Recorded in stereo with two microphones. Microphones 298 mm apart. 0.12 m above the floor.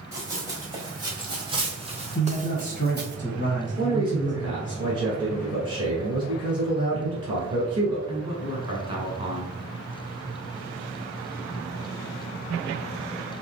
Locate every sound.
0.1 s running footsteps: 10° right (ahead or behind), 2 m; by 3.1 s 40° right (ahead or behind), 0.7 m
2.1 s a man speaking: 25° left (ahead or behind), 1.9 m
3.8 s a man speaking: 15° right (ahead or behind), 1.3 m
8.1 s a man speaking: 20° right (ahead or behind), 1.3 m